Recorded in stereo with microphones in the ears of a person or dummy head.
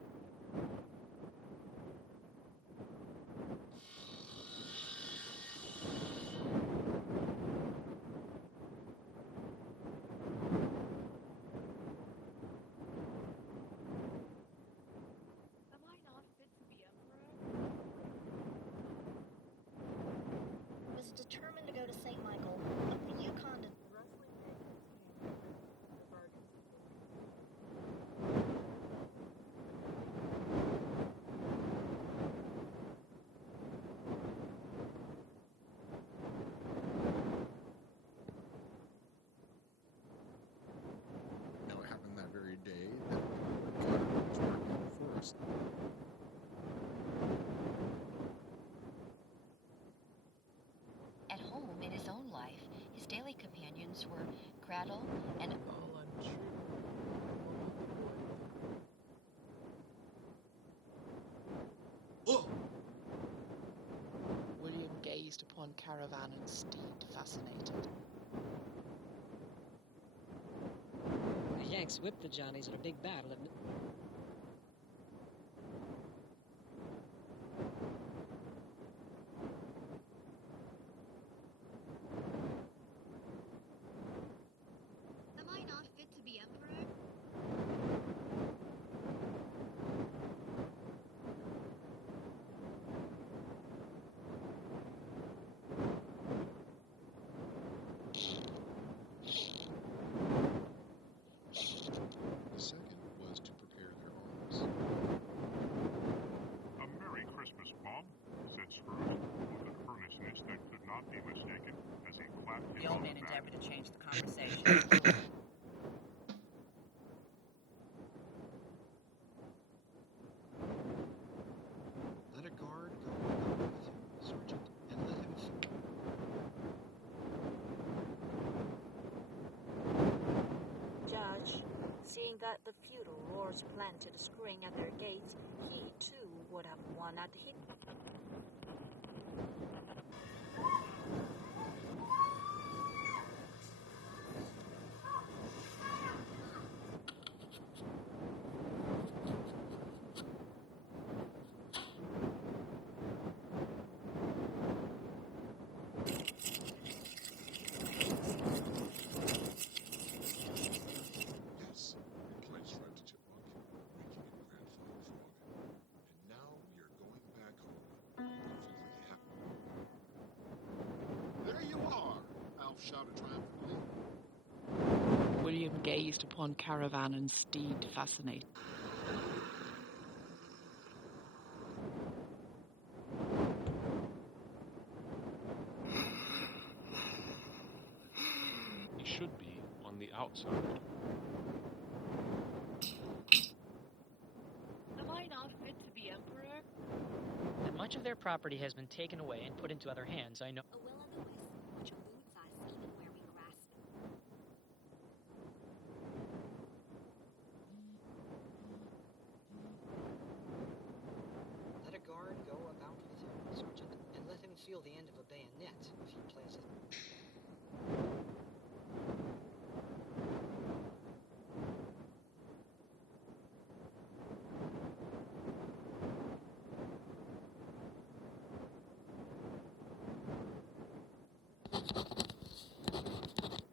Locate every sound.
3.7 s sawing: 5° left (ahead or behind)
15.7 s a woman speaking: 15° left (ahead or behind)
20.9 s a woman speaking: 45° right (ahead or behind)
23.8 s a woman speaking: 65° left (ahead or behind)
38.3 s a thud: 25° right (ahead or behind)
41.7 s a man speaking: 75° left (ahead or behind)
51.3 s a woman speaking: centre (ahead or behind)
55.7 s a woman speaking: 70° right (ahead or behind)
62.3 s a shout: 55° right (ahead or behind)
64.6 s a woman speaking: 20° right (ahead or behind)
71.5 s a man speaking: 35° left (ahead or behind)
85.4 s a woman speaking: 45° right (ahead or behind)
98.1 s a squeak: 25° left (ahead or behind)
102.5 s a man speaking: 30° left (ahead or behind)
106.8 s a man speaking: 10° left (ahead or behind)
112.8 s a woman speaking: 50° left (ahead or behind)
114.1 s throat clearing: 35° right (ahead or behind)
116.3 s a snare drum: 65° right (ahead or behind)
122.3 s a man speaking: 5° left (ahead or behind)
125.6 s a finger snap: 25° right (ahead or behind)
131.1 s a woman speaking: 15° right (ahead or behind)
137.6 s writing: 10° left (ahead or behind)
140.1 s a scream: 70° left (ahead or behind)
147.1 s chopping: 20° left (ahead or behind)
156.1 s keys jangling: 45° right (ahead or behind)
161.5 s a man speaking: 70° right (ahead or behind)
168.2 s a piano: 75° left (ahead or behind)
171.4 s a man speaking: 80° right
175.4 s a woman speaking: 5° right (ahead or behind)
178.6 s a whoosh: 65° right (ahead or behind)
183.7 s a thud: 30° left (ahead or behind)
185.8 s breathing: 10° left (ahead or behind)
189.0 s a man speaking: 10° left (ahead or behind)
192.8 s a splash: 45° right (ahead or behind)
195.0 s a woman speaking: 5° left (ahead or behind)
197.6 s a man speaking: centre (ahead or behind)
200.7 s a woman speaking: 85° left
207.7 s a phone buzzing: 70° left (ahead or behind)
211.8 s a man speaking: centre (ahead or behind)
216.7 s a clap: 50° left (ahead or behind)
231.7 s writing: 25° left (ahead or behind)